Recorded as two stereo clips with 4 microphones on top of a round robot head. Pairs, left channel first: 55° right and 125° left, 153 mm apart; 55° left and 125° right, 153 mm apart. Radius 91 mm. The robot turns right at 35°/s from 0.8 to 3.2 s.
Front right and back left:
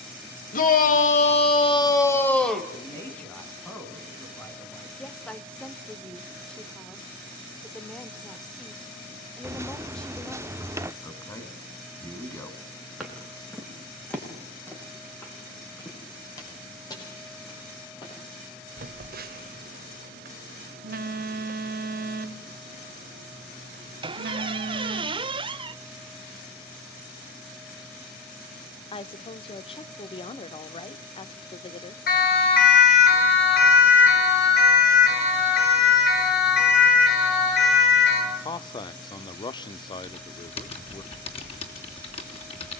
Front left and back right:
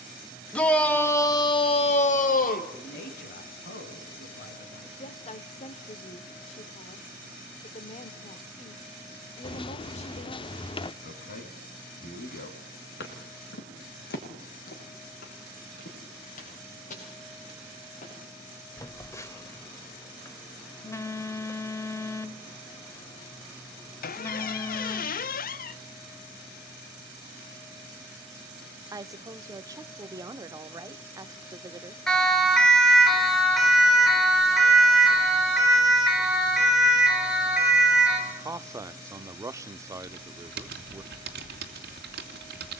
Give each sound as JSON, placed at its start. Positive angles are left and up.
{"t": 0.5, "sound": "a shout", "azimuth_deg": -30, "distance_m": 2.0}
{"t": 2.7, "sound": "a man speaking", "azimuth_deg": 10, "distance_m": 4.0}
{"t": 5.0, "sound": "a woman speaking", "azimuth_deg": 30, "distance_m": 1.6}
{"t": 9.4, "sound": "a microwave", "azimuth_deg": 70, "distance_m": 0.6}
{"t": 11.0, "sound": "a man speaking", "azimuth_deg": 20, "distance_m": 3.5}
{"t": 13.0, "sound": "footsteps", "azimuth_deg": 35, "distance_m": 6.0}
{"t": 18.8, "sound": "a phone buzzing", "azimuth_deg": 125, "distance_m": 1.4}
{"t": 24.0, "sound": "a squeak", "azimuth_deg": 70, "distance_m": 0.7}
{"t": 28.9, "sound": "a woman speaking", "azimuth_deg": -75, "distance_m": 1.0}
{"t": 32.1, "sound": "a siren", "azimuth_deg": -30, "distance_m": 4.0}
{"t": 38.3, "sound": "a man speaking", "azimuth_deg": -75, "distance_m": 0.9}
{"t": 40.0, "sound": "typing on a keyboard", "azimuth_deg": -110, "distance_m": 3.0}